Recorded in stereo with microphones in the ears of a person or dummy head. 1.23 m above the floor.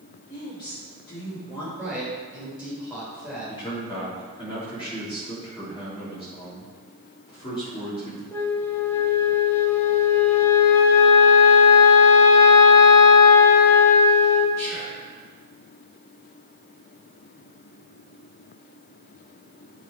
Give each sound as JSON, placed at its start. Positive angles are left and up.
{"t": 0.3, "sound": "a woman speaking", "side_deg": 25, "distance_m": 3.5}
{"t": 1.8, "sound": "a man speaking", "side_deg": 0, "distance_m": 3.0}
{"t": 3.5, "sound": "a man speaking", "side_deg": 30, "distance_m": 3.0}
{"t": 8.3, "sound": "a flute", "side_deg": 10, "distance_m": 0.8}
{"t": 14.6, "sound": "whispering", "side_deg": 60, "distance_m": 3.5}